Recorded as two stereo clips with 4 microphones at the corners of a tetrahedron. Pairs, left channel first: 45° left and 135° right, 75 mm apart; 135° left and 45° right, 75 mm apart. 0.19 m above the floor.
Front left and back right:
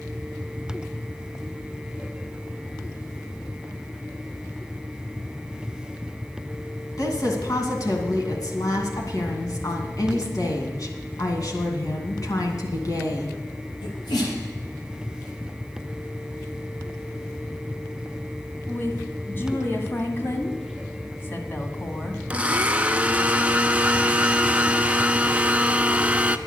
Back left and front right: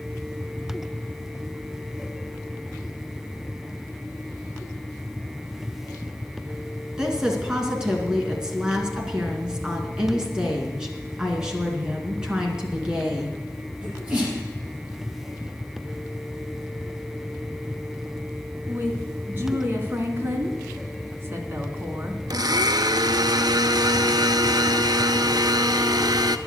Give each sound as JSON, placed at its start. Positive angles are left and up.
{"t": 7.0, "sound": "a woman speaking", "azimuth_deg": 35, "distance_m": 2.5}
{"t": 13.8, "sound": "a sneeze", "azimuth_deg": 30, "distance_m": 5.5}
{"t": 18.7, "sound": "a woman speaking", "azimuth_deg": 0, "distance_m": 1.8}
{"t": 22.3, "sound": "a blender", "azimuth_deg": -65, "distance_m": 0.6}